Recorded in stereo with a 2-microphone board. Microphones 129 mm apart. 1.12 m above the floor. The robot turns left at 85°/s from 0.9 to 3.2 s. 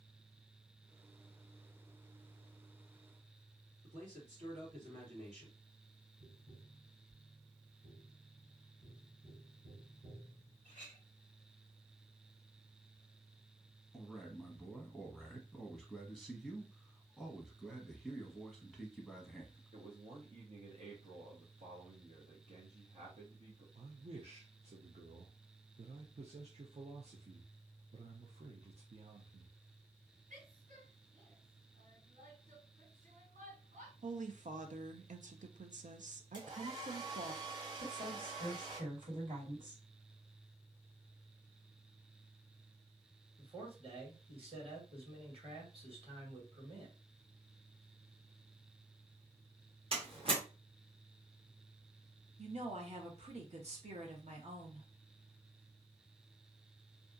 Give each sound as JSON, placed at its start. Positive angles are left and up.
{"t": 3.8, "sound": "a man speaking", "side_deg": -80, "distance_m": 1.7}
{"t": 6.2, "sound": "tapping", "side_deg": -45, "distance_m": 1.7}
{"t": 10.7, "sound": "a clink", "side_deg": -80, "distance_m": 1.8}
{"t": 13.9, "sound": "a man speaking", "side_deg": 0, "distance_m": 0.8}
{"t": 19.7, "sound": "a man speaking", "side_deg": -60, "distance_m": 0.9}
{"t": 23.8, "sound": "a man speaking", "side_deg": -55, "distance_m": 0.5}
{"t": 30.3, "sound": "a woman speaking", "side_deg": -80, "distance_m": 2.0}
{"t": 34.0, "sound": "a woman speaking", "side_deg": -75, "distance_m": 0.5}
{"t": 36.3, "sound": "a hair dryer", "side_deg": -30, "distance_m": 1.2}
{"t": 37.8, "sound": "a woman speaking", "side_deg": -85, "distance_m": 2.0}
{"t": 43.4, "sound": "a man speaking", "side_deg": -45, "distance_m": 1.5}
{"t": 49.9, "sound": "a door slam", "side_deg": -45, "distance_m": 1.0}
{"t": 52.4, "sound": "a woman speaking", "side_deg": -60, "distance_m": 0.9}